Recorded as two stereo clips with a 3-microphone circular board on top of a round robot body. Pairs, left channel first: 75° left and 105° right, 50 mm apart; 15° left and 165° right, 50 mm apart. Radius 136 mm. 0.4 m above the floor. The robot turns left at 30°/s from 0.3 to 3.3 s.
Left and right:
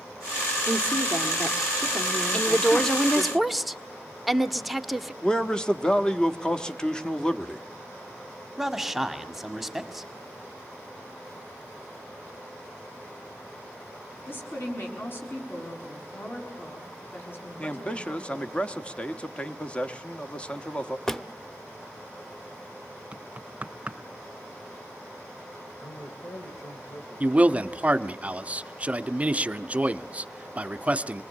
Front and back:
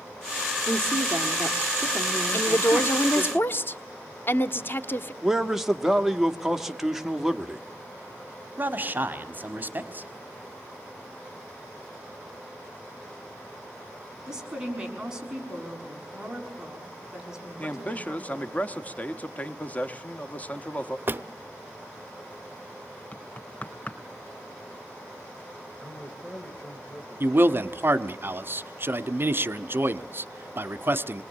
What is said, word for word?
We see them, but and the doors or windows forced? And the detective... Where is the value of constitutional liberty? Rather shy in some respects. This footing may also be borrowed from our law that has been... The ambitious and aggressive states obtain possession of the central authority. You will then pardon me, Alice, should I diminish your enjoyments by requesting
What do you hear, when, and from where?
0.7 s a woman speaking: 150° right, 1.8 m; by 3.3 s 130° left, 1.8 m
2.3 s a woman speaking: 10° left, 1.4 m; by 5.1 s 15° right, 1.4 m
5.2 s a man speaking: 120° left, 1.4 m
8.6 s a man speaking: 170° left, 1.8 m
14.3 s a woman speaking: 120° left, 6.5 m
17.6 s a man speaking: 30° left, 1.5 m
21.1 s a drawer: 155° left, 0.9 m
23.1 s knocking: 45° right, 1.9 m
25.8 s a man speaking: 90° left, 2.5 m
27.2 s a man speaking: 160° right, 1.1 m